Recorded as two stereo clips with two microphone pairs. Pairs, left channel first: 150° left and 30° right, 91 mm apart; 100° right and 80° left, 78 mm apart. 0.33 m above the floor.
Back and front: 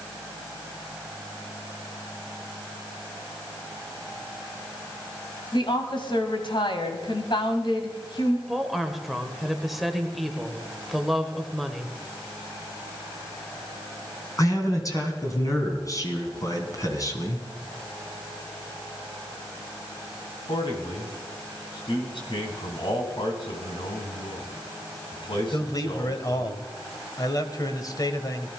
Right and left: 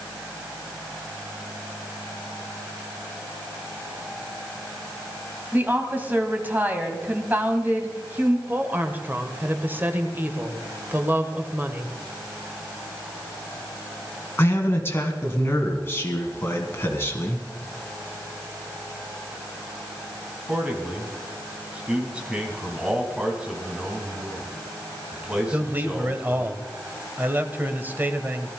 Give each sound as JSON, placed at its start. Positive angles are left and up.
{"t": 5.5, "sound": "a woman speaking", "azimuth_deg": 145, "distance_m": 2.0}
{"t": 8.5, "sound": "a woman speaking", "azimuth_deg": 60, "distance_m": 1.5}
{"t": 14.4, "sound": "a man speaking", "azimuth_deg": -160, "distance_m": 3.0}
{"t": 20.5, "sound": "a man speaking", "azimuth_deg": 155, "distance_m": 3.0}
{"t": 25.5, "sound": "a man speaking", "azimuth_deg": 135, "distance_m": 1.4}